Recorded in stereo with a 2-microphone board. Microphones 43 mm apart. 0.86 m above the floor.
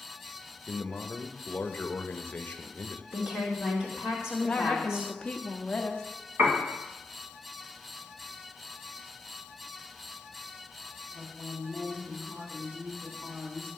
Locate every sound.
0.7 s a man speaking: 40° left (ahead or behind), 0.8 m
3.1 s a woman speaking: 15° right (ahead or behind), 2.5 m
4.4 s a woman speaking: 15° left (ahead or behind), 1.0 m
6.4 s a piano: 50° right (ahead or behind), 2.5 m
11.1 s a woman speaking: 70° right (ahead or behind), 3.5 m